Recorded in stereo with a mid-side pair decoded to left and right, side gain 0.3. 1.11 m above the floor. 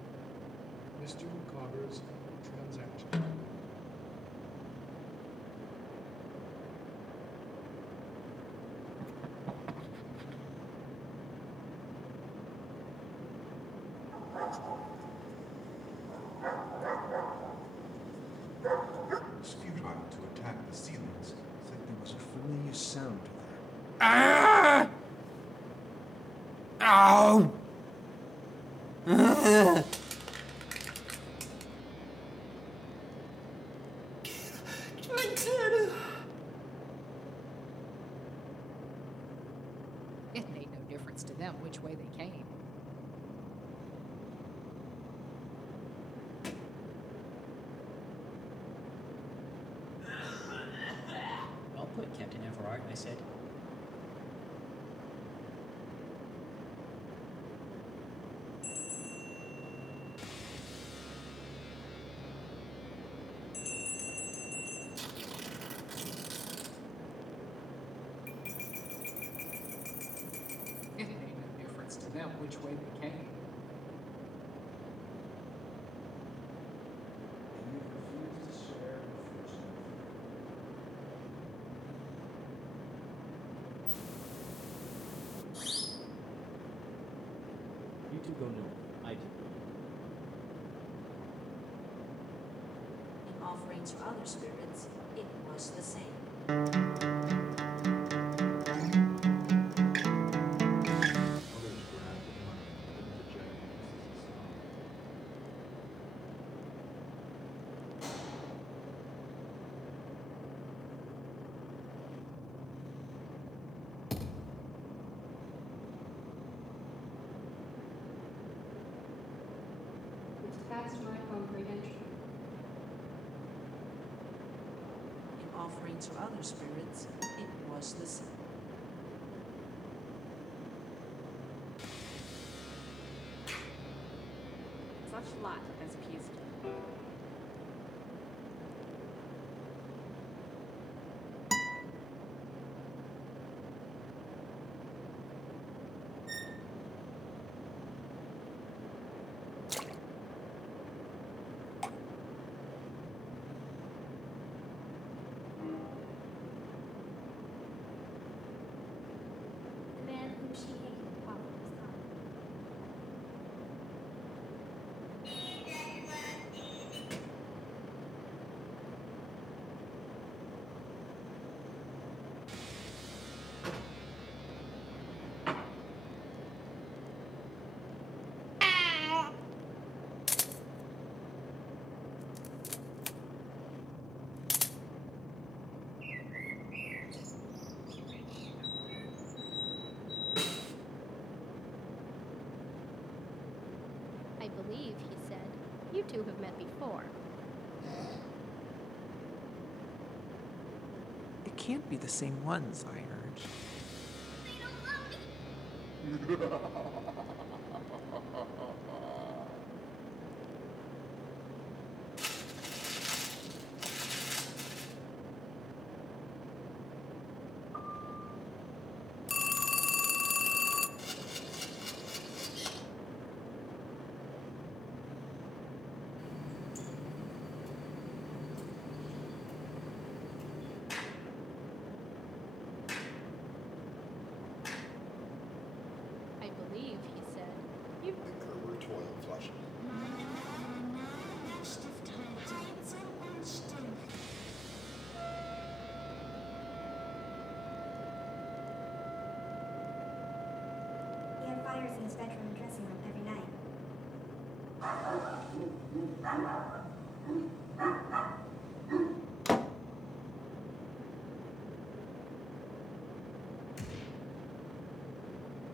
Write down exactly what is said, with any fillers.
Mister Carver's transaction. It's futile to attack the ceilings. It's like there was a familiar sound to that. Ah! Ow! Ah! It made no difference to them which way they came. Well put, Captain Everard, I said. It made no difference to them which way they came. You two go north. I do. In offerings for other spirits, it was the same. Past my comprehension. In offerings to other spirits, it was the same. Such lot as peace. I believe, he said, you two have met before. It can't be the same ones, I heard. They don't love me! Fires in his bedroom and dressing room every night.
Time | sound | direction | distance
1.0 | a man speaking | straight ahead | 5.5 m
3.1 | a snare drum | 40° left | 2 m
9.0 | running footsteps | 50° right | 4 m
14.1 | a dog barking | 45° right | 4 m
19.3 | a man speaking | 30° left | 9.5 m
21.9 | a man speaking | 55° left | 1.4 m
24.0 | a shout | straight ahead | 0.6 m
29.9 | crushing | 35° right | 1.9 m
34.2 | a sneeze | 15° right | 3.5 m
40.3 | a woman speaking | 55° right | 0.7 m
46.4 | a thud | 45° left | 1.2 m
50.0 | a cough | 60° left | 9 m
51.7 | a man speaking | 25° left | 3 m
58.6 | a bell | 65° left | 3.5 m
65.0 | tearing paper | 55° right | 5 m
68.3 | cutlery clinking | 55° left | 2 m
71.0 | a woman speaking | 25° left | 7.5 m
77.5 | a man speaking | 60° left | 6 m
83.9 | a hiss | 60° left | 0.5 m
85.5 | a siren | 60° left | 8.5 m
88.1 | a man speaking | 70° right | 0.8 m
93.3 | a woman speaking | 60° left | 4 m
96.5 | a guitar | 70° right | 0.5 m
101.5 | a man speaking | 30° left | 9.5 m
108.0 | a gunshot | 65° left | 7 m
114.1 | a thud | 35° left | 7.5 m
120.4 | a woman speaking | 35° left | 6 m
125.4 | a woman speaking | 70° right | 1.9 m
127.2 | a guitar | 10° right | 0.8 m
133.5 | a crack | 55° left | 9 m
135.1 | a woman speaking | 10° left | 2 m
136.6 | a piano | 45° left | 0.7 m
141.5 | a guitar | 5° right | 1.0 m
146.3 | a squeak | 50° right | 1.0 m
149.7 | a splash | 5° right | 0.6 m
151.8 | dripping | 5° left | 0.7 m
155.6 | a piano | 45° left | 8 m
160.0 | a woman speaking | 15° left | 5.5 m
165.2 | singing | 65° left | 6.5 m
167.1 | a thud | 5° right | 2.5 m
173.6 | a drawer | 30° right | 4 m
178.6 | a baby crying | 35° right | 1.1 m
180.3 | a camera shutter | 30° left | 0.5 m
186.0 | a bird | 35° right | 1.5 m
188.3 | a fire alarm | 65° left | 4.5 m
190.4 | a snare drum | 55° right | 3.5 m
194.4 | a woman speaking | 30° right | 0.7 m
197.8 | a squeak | 55° left | 9.5 m
201.4 | a woman speaking | 30° left | 0.5 m
204.4 | crying | 20° right | 4 m
206.0 | laughter | 55° right | 2.5 m
212.2 | crumpling | 20° left | 6 m
217.7 | a piano | 20° right | 3.5 m
219.3 | a phone ringing | 50° left | 0.8 m
221.0 | a camera shutter | 45° left | 6.5 m
226.2 | a running tap | 55° left | 8.5 m
230.9 | a crack | 50° left | 8 m
236.4 | a woman speaking | 65° right | 1.0 m
238.2 | a toilet flushing | 45° left | 2.5 m
239.6 | a cupboard door | 5° right | 5.5 m
245.1 | a trumpet | 35° right | 0.9 m
251.4 | a woman speaking | 50° left | 3.5 m
254.8 | a dog barking | 45° right | 5 m
259.4 | a door slam | 20° left | 1.0 m
263.8 | a gunshot | 65° left | 5.5 m